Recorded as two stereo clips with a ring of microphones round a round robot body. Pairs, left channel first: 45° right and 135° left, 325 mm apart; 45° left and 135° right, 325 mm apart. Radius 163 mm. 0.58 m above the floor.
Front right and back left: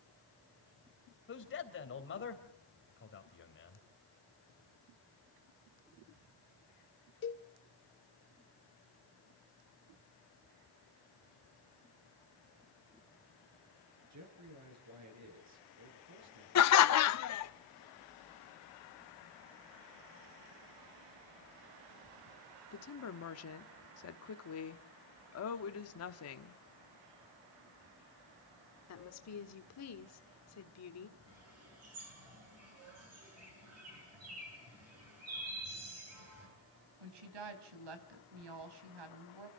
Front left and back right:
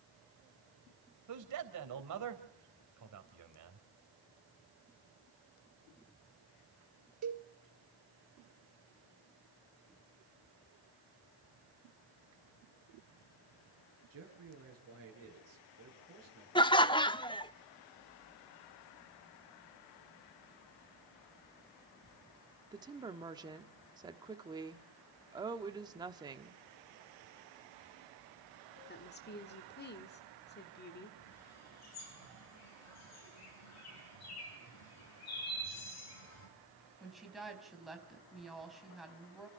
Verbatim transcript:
Who's dead then, old mother? Called out the young man. Jeff realized why it is, but of course not. The timber merchant said quickly, "Oh, it is nothing." "That must be as you please," said Beauty. When she died, she left me all she had in the world.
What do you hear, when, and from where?
1.3 s a man speaking: 100° right, 3.5 m
7.2 s a cowbell: 95° right, 2.5 m
14.1 s a man speaking: 175° left, 9.5 m
16.6 s laughter: 25° right, 0.9 m
22.7 s a woman speaking: 60° right, 1.4 m
28.9 s a woman speaking: 10° right, 1.8 m
31.2 s a bird: 90° left, 8 m
37.0 s a woman speaking: 135° left, 4 m